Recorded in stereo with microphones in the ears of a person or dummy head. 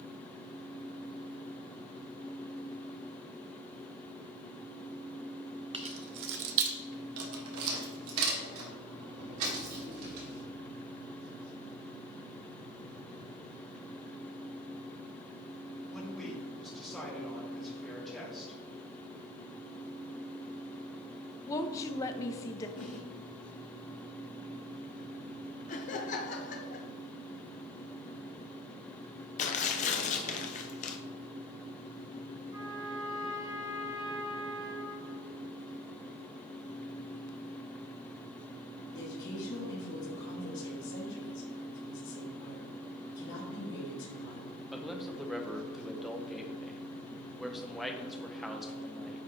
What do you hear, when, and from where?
5.7 s keys jangling: 25° right (ahead or behind), 0.5 m; by 10.4 s 80° right, 3 m
15.9 s a man speaking: 5° left (ahead or behind), 2 m
21.5 s a woman speaking: 20° left (ahead or behind), 0.6 m
22.8 s a whoosh: 40° left (ahead or behind), 1.2 m
25.7 s laughter: 40° left (ahead or behind), 0.6 m
29.4 s tearing paper: 40° left (ahead or behind), 0.7 m
32.5 s a trumpet: 20° right (ahead or behind), 2.5 m
38.9 s a woman speaking: 65° left (ahead or behind), 2.0 m
44.7 s a man speaking: 5° left (ahead or behind), 0.8 m